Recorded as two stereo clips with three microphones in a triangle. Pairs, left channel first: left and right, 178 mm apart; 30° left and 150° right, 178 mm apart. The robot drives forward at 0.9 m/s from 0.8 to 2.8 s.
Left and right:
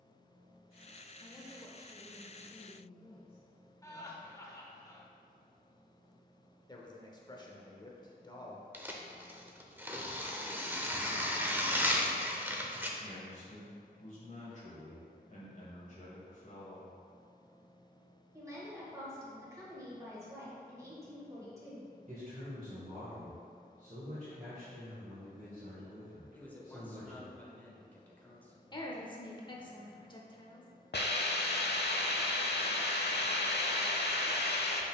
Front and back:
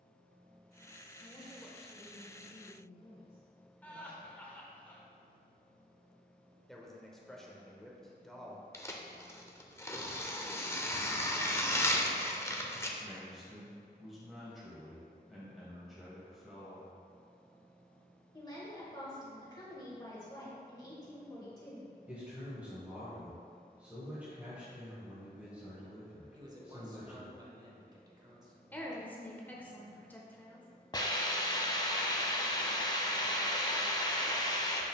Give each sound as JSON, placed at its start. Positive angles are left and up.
{"t": 1.2, "sound": "a woman speaking", "azimuth_deg": 35, "distance_m": 0.9}
{"t": 3.8, "sound": "laughter", "azimuth_deg": 90, "distance_m": 0.9}
{"t": 6.7, "sound": "a man speaking", "azimuth_deg": 115, "distance_m": 0.9}
{"t": 8.7, "sound": "tearing paper", "azimuth_deg": -25, "distance_m": 0.6}
{"t": 13.0, "sound": "a man speaking", "azimuth_deg": 120, "distance_m": 2.0}
{"t": 18.3, "sound": "a woman speaking", "azimuth_deg": -30, "distance_m": 1.8}
{"t": 22.1, "sound": "a man speaking", "azimuth_deg": -70, "distance_m": 2.0}
{"t": 26.3, "sound": "a man speaking", "azimuth_deg": 165, "distance_m": 1.1}
{"t": 28.7, "sound": "a woman speaking", "azimuth_deg": 100, "distance_m": 0.9}
{"t": 30.9, "sound": "a hiss", "azimuth_deg": 95, "distance_m": 0.6}